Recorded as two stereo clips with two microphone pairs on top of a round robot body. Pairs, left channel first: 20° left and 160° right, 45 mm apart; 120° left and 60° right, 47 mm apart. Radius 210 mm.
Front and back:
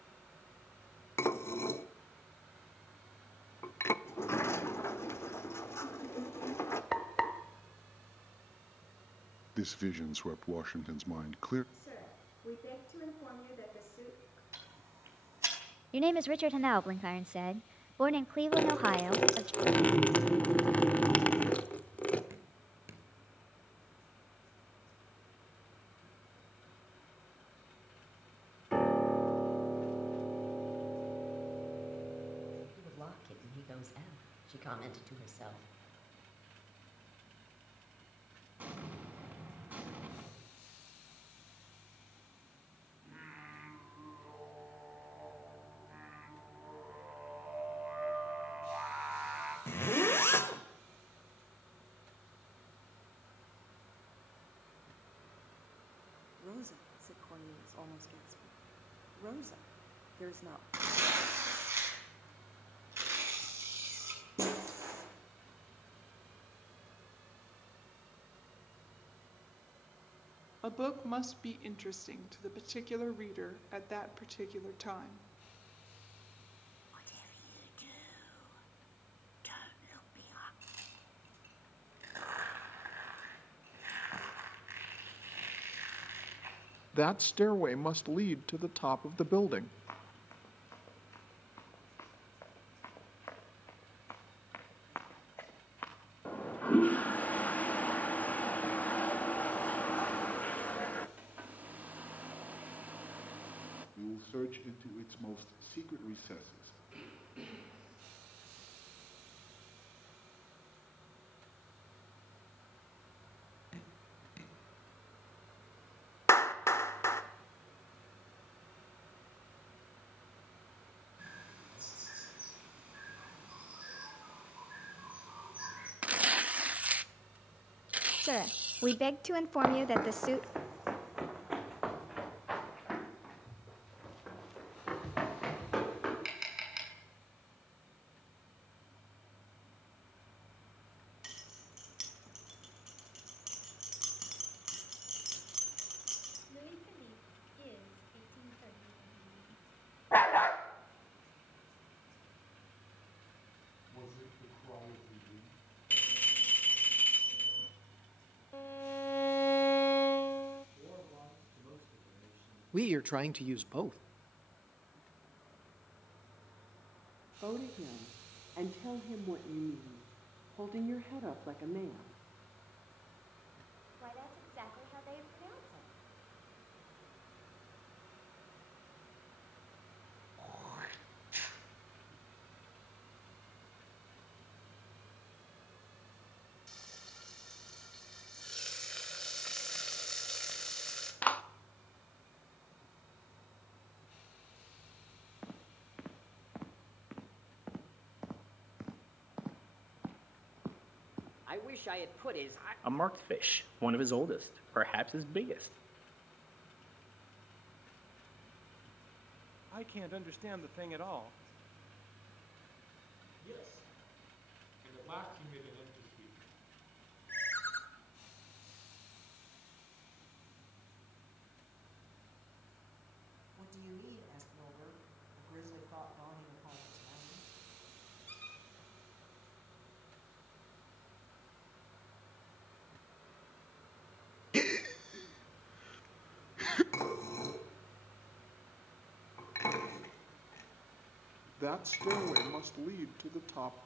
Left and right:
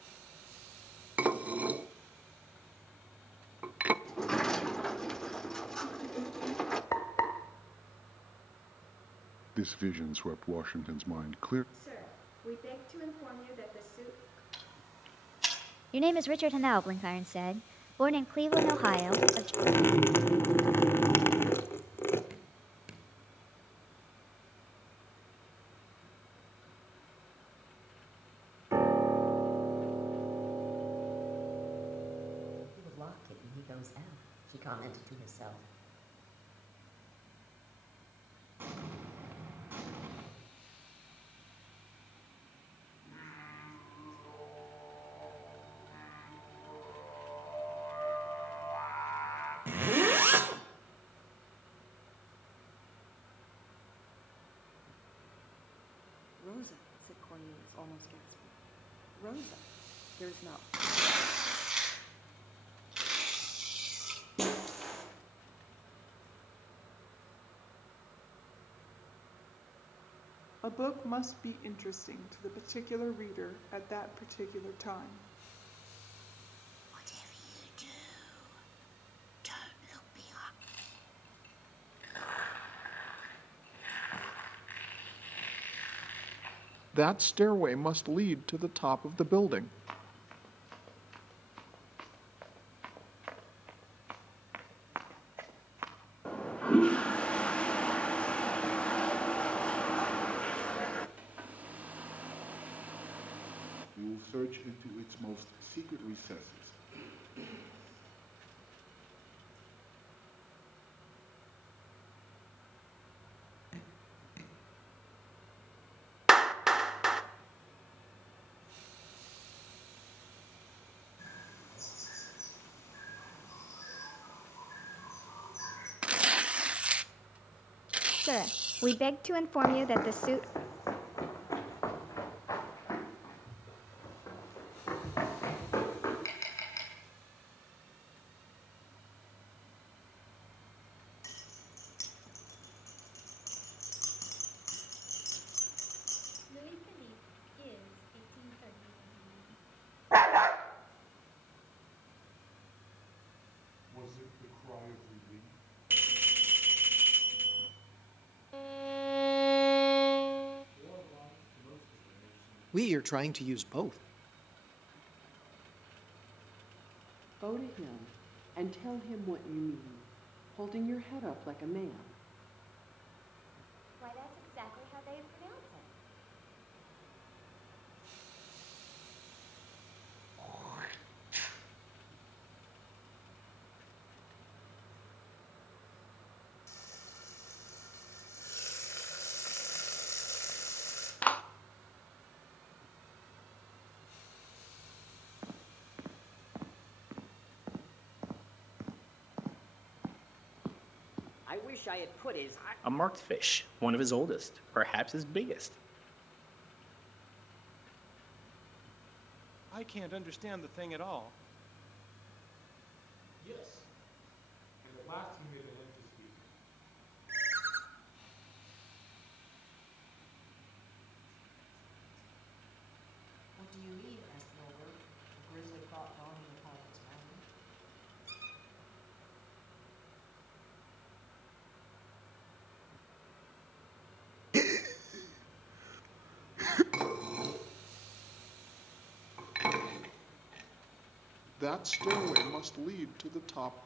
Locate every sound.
1.2 s dishes clattering: straight ahead, 0.9 m
4.0 s a sliding door: 40° left, 1.4 m
6.9 s frying: 105° left, 2 m
9.6 s a man speaking: 65° right, 0.7 m
11.7 s a woman speaking: 45° left, 9 m
14.5 s ticking: 145° right, 5.5 m
15.9 s a woman speaking: 115° right, 0.7 m
18.5 s dripping: 80° left, 1.2 m
22.3 s dripping: 130° right, 2.5 m
28.7 s a piano: 55° right, 3 m
32.8 s a woman speaking: 80° right, 3.5 m
38.6 s an explosion: 105° right, 6.5 m
43.0 s singing: 140° left, 6 m
49.7 s a zipper: 10° right, 1.1 m
56.4 s a woman speaking: straight behind, 1.9 m
60.7 s tearing paper: 135° right, 7 m
64.4 s breaking glass: 155° right, 9 m
70.6 s a woman speaking: 110° left, 2 m
76.9 s whispering: 25° left, 1.0 m
80.6 s a crack: 175° left, 4.5 m
86.9 s a woman speaking: 15° right, 0.7 m
89.9 s running footsteps: 40° left, 5 m; by 96.0 s 25° right, 3 m
96.2 s a toilet flushing: 60° left, 1.8 m
101.2 s a hair dryer: 110° right, 2 m
104.0 s a man speaking: 25° right, 2.5 m
106.9 s throat clearing: 90° right, 4 m
113.7 s dripping: 80° left, 6 m
116.3 s a clap: 20° left, 1.9 m
121.2 s a bird: 145° left, 8.5 m
126.0 s tearing paper: 115° right, 1.0 m
128.2 s a woman speaking: 95° left, 1.0 m
129.6 s footsteps: 145° left, 1.8 m; by 136.2 s 110° left, 8.5 m
136.2 s tapping: 125° left, 8 m
141.2 s keys jangling: 125° left, 5.5 m
146.5 s a woman speaking: 70° left, 3.5 m
150.1 s a dog barking: 25° right, 1.1 m
153.9 s a man speaking: 15° left, 6.5 m
155.9 s a bell: 20° right, 1.9 m
158.5 s a violin: 50° left, 0.8 m
160.8 s a man speaking: 165° left, 8 m
162.7 s a man speaking: 130° right, 0.8 m
167.4 s a woman speaking: 130° right, 2 m
174.0 s a woman speaking: 115° right, 3.5 m
180.4 s throat clearing: 110° right, 1.6 m
186.7 s frying: 100° left, 4 m
191.2 s a clap: 70° left, 1.3 m
195.4 s footsteps: 60° right, 3 m; by 201.4 s 150° right, 0.9 m
201.5 s a man speaking: 160° left, 1.9 m
202.8 s a man speaking: 145° right, 1.1 m
209.7 s a man speaking: 150° right, 1.1 m
213.4 s a man speaking: 135° right, 9.5 m
214.8 s a man speaking: 145° left, 7 m
217.3 s a ringtone: 20° right, 1.8 m
223.6 s a woman speaking: 170° right, 5 m
228.3 s a squeak: 25° right, 4 m
234.5 s a gasp: 50° right, 0.7 m
236.9 s dishes clattering: 10° left, 3.5 m
241.6 s a woman speaking: 140° right, 1.7 m